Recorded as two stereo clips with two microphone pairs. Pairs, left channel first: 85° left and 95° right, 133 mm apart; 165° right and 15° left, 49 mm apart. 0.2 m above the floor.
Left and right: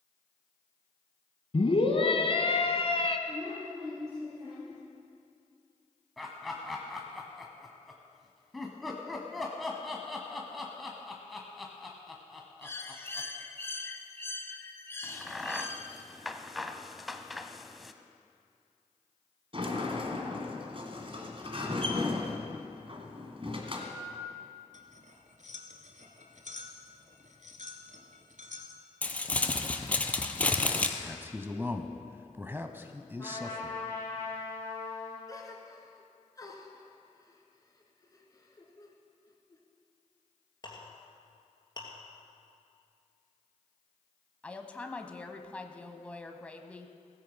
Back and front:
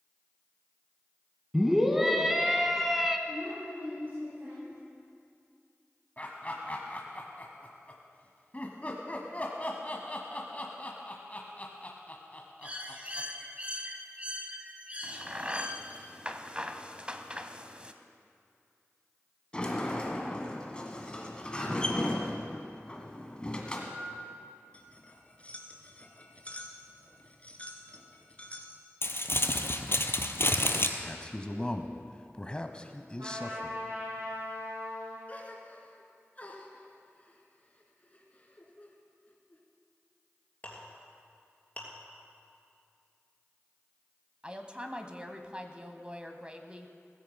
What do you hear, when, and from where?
1.5 s a scream: 100° left, 1.4 m
3.3 s a woman speaking: 30° right, 5 m
6.2 s laughter: 170° left, 1.3 m
12.6 s a bird: 40° left, 1.1 m
15.0 s a crack: 5° right, 0.8 m
19.5 s a sliding door: 105° right, 1.8 m
24.7 s cutlery clinking: 100° right, 1.5 m
29.0 s crumpling: 160° left, 1.1 m
31.0 s a man speaking: 145° right, 1.0 m
33.2 s a trumpet: 15° left, 5.5 m
35.3 s a gasp: 145° left, 2 m
40.6 s a clink: 140° left, 3 m
44.4 s a woman speaking: 30° left, 1.0 m